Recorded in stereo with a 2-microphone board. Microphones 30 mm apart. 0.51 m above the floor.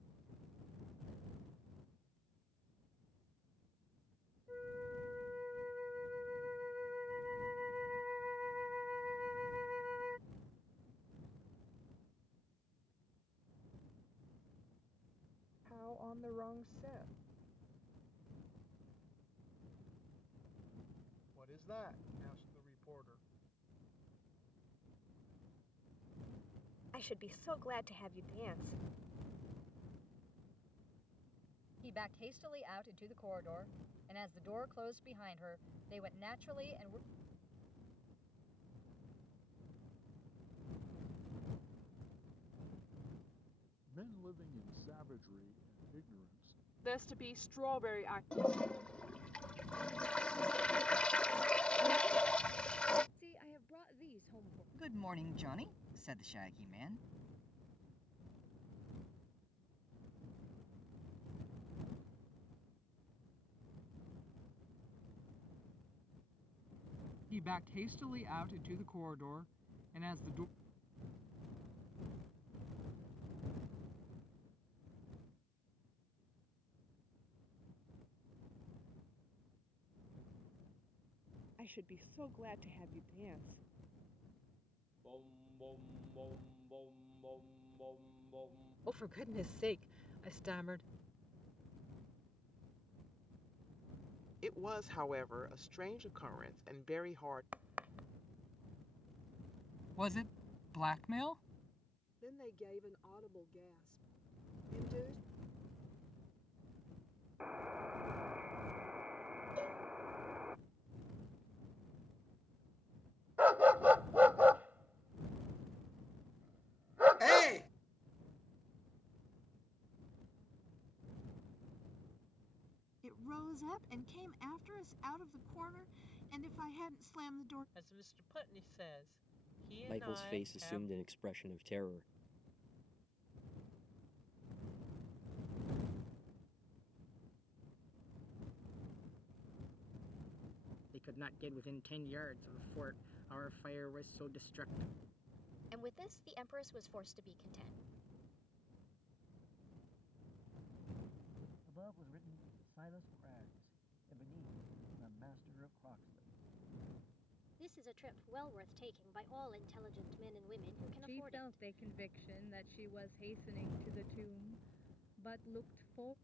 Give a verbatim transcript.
How on the wrong set? What is that? Asked the reporter. I should be so glad to have you dance. He backed hastily out into the corridor, and as the door closed behind her, they went naturally and were... Men living in savagery and ignorance. There's to be strawberry actors. See, I have brought these home for... Good morning, Johnny, said the Shaggy Man. He backed hastily out into the corridor, and as the door... I should be so glad to have you dance. Boom, boom, boom, boom, boom, boom, boom. Oh, for goodness sake, I stammered. It was, however, a strange occurrence and very hard. Was it blackmail? Then they gave an audible gasp. Induced. Hey! It rose up and came after us out of the corner, and if I hadn't slammed the door... As Mister Putney says, he and Michael's I face have... assumed an expression of terror. They could not get within ten yards of the fort. Our fire was so destructive. And with this, the Empress was forced to be content. Above was written Silas Craggs, and beneath, the Master of Croxley. This is a trip well worth taking by all intelligent men and women who can she afford it. She felt a conviction that she was hastening to the tomb, but looked for...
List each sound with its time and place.
4.5 s a flute: 30° right (ahead or behind)
15.7 s a woman speaking: 25° right (ahead or behind)
21.4 s a man speaking: 40° left (ahead or behind)
26.9 s a woman speaking: 65° left (ahead or behind)
31.8 s a woman speaking: 50° right (ahead or behind)
43.9 s a man speaking: 90° right
46.8 s a woman speaking: 50° left (ahead or behind)
48.3 s a toilet flushing: 40° left (ahead or behind)
53.2 s a woman speaking: 55° left (ahead or behind)
54.7 s a man speaking: 30° right (ahead or behind)
67.3 s a woman speaking: 65° right (ahead or behind)
81.6 s a woman speaking: 75° right (ahead or behind)
85.0 s singing: 30° right (ahead or behind)
88.9 s a woman speaking: 35° right (ahead or behind)
94.4 s a woman speaking: 25° right (ahead or behind)
97.5 s a crack: 65° right (ahead or behind)
100.0 s a man speaking: 15° left (ahead or behind)
102.2 s a woman speaking: 35° left (ahead or behind)
107.4 s a buzzer: 40° right (ahead or behind)
109.6 s a cowbell: 60° right (ahead or behind)
113.4 s a dog barking: 80° right
117.2 s a shout: centre (ahead or behind)
123.0 s a woman speaking: 5° right (ahead or behind)
127.8 s a woman speaking: centre (ahead or behind)
129.9 s a man speaking: 10° right (ahead or behind)
140.9 s a man speaking: 70° left (ahead or behind)
145.7 s a woman speaking: 15° right (ahead or behind)
151.7 s a man speaking: 70° right (ahead or behind)
157.6 s a woman speaking: 20° right (ahead or behind)
161.0 s a woman speaking: 85° left